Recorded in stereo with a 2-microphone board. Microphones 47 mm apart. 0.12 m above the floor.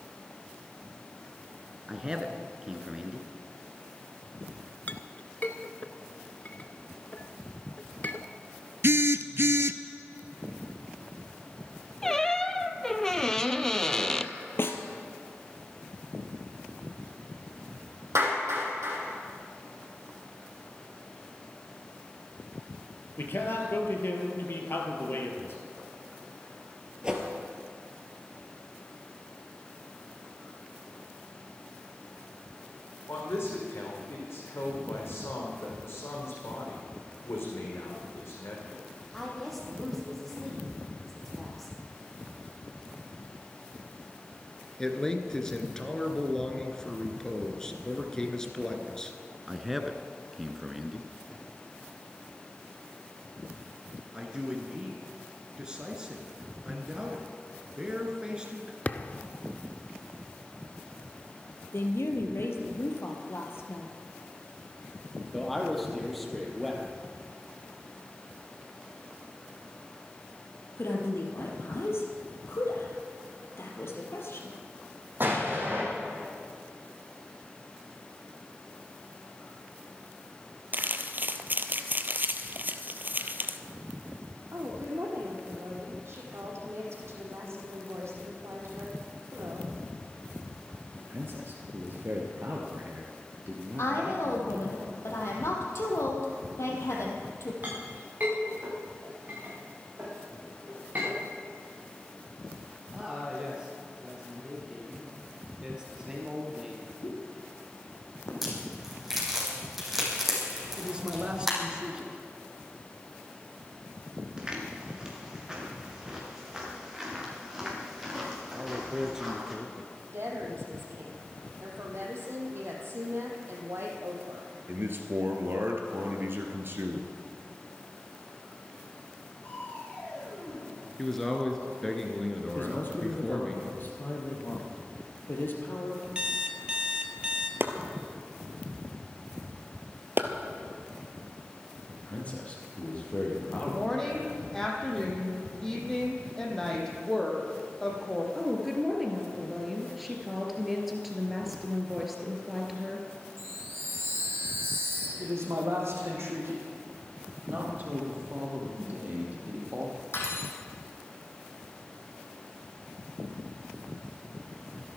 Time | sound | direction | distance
1.9 | a man speaking | 15° right (ahead or behind) | 1.5 m
4.9 | a clink | 35° left (ahead or behind) | 0.7 m
8.8 | a phone buzzing | 60° right (ahead or behind) | 0.6 m
12.0 | a squeak | 10° left (ahead or behind) | 0.7 m
14.6 | a snare drum | 55° left (ahead or behind) | 1.4 m
18.1 | a clap | 70° right (ahead or behind) | 4.5 m
23.2 | a man speaking | 55° left (ahead or behind) | 3 m
27.0 | a whoosh | 20° right (ahead or behind) | 2.5 m
33.1 | a man speaking | 60° left (ahead or behind) | 6 m
39.1 | a woman speaking | 5° left (ahead or behind) | 5.5 m
44.8 | a man speaking | 15° left (ahead or behind) | 1.6 m
49.5 | a man speaking | 5° right (ahead or behind) | 1.1 m
54.1 | a man speaking | 20° right (ahead or behind) | 2 m
58.9 | a thud | 30° left (ahead or behind) | 0.7 m
61.7 | a woman speaking | 60° left (ahead or behind) | 2.5 m
65.3 | a man speaking | 5° left (ahead or behind) | 3 m
70.8 | a woman speaking | 60° left (ahead or behind) | 3.5 m
75.2 | an explosion | 50° right (ahead or behind) | 6 m
80.7 | crumpling | 40° right (ahead or behind) | 1.0 m
84.5 | a woman speaking | 65° right (ahead or behind) | 5 m
90.9 | a man speaking | 45° right (ahead or behind) | 2 m
93.8 | a woman speaking | 70° left (ahead or behind) | 4 m
97.6 | a clink | 40° right (ahead or behind) | 7.5 m
102.9 | a man speaking | 15° right (ahead or behind) | 3 m
107.0 | a pop | 75° left (ahead or behind) | 3.5 m
108.4 | a crack | centre (ahead or behind) | 5 m
110.8 | a man speaking | 20° right (ahead or behind) | 1.8 m
114.4 | footsteps | 20° right (ahead or behind) | 4.5 m
118.5 | a man speaking | 15° right (ahead or behind) | 1.7 m
120.1 | a woman speaking | 60° right (ahead or behind) | 3.5 m
124.7 | a man speaking | 50° right (ahead or behind) | 2 m
129.4 | crushing | 40° left (ahead or behind) | 7 m
131.0 | a man speaking | 10° left (ahead or behind) | 1.6 m
132.6 | a man speaking | 45° left (ahead or behind) | 3 m
136.2 | an alarm clock | 20° right (ahead or behind) | 1.3 m
137.6 | chopping | 50° right (ahead or behind) | 1.2 m
141.9 | a man speaking | 30° left (ahead or behind) | 4 m
143.7 | a woman speaking | 10° left (ahead or behind) | 4 m
148.3 | a woman speaking | 5° right (ahead or behind) | 2 m
153.4 | a chime | 60° right (ahead or behind) | 3 m
155.2 | a man speaking | 60° right (ahead or behind) | 4.5 m
157.5 | a woman speaking | 40° right (ahead or behind) | 4 m
160.1 | cutlery clinking | 55° left (ahead or behind) | 3 m